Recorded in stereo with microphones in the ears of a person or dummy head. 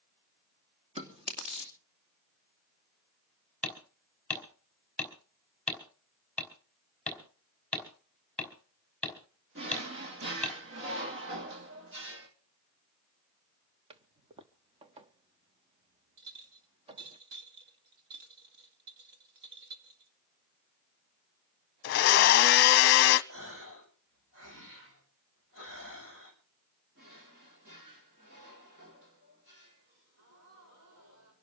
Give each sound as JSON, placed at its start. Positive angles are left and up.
{"t": 0.9, "sound": "chewing", "side_deg": -35, "distance_m": 2.5}
{"t": 3.6, "sound": "hammering", "side_deg": 10, "distance_m": 3.0}
{"t": 9.6, "sound": "a drawer", "side_deg": -60, "distance_m": 2.0}
{"t": 13.9, "sound": "a toilet flushing", "side_deg": -30, "distance_m": 0.6}
{"t": 16.2, "sound": "a clink", "side_deg": -60, "distance_m": 1.6}
{"t": 21.8, "sound": "a blender", "side_deg": 55, "distance_m": 0.7}
{"t": 23.3, "sound": "a gasp", "side_deg": -70, "distance_m": 4.5}
{"t": 26.9, "sound": "a drawer", "side_deg": -50, "distance_m": 2.0}
{"t": 29.8, "sound": "a gasp", "side_deg": -65, "distance_m": 7.5}